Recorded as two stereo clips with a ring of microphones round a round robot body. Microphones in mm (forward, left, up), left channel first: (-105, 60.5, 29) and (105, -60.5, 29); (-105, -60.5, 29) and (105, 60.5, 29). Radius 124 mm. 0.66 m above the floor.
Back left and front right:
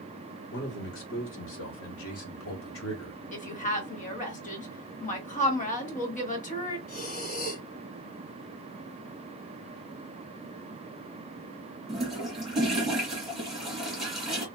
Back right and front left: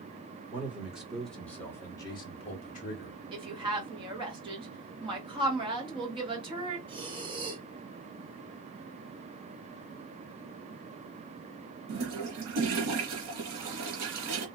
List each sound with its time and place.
0.5 s a man speaking: 110° left, 2 m; by 3.2 s 170° left, 1.4 m
3.3 s a woman speaking: 95° left, 1.6 m
6.9 s breathing: 95° left, 1.9 m
11.9 s a toilet flushing: 60° left, 1.7 m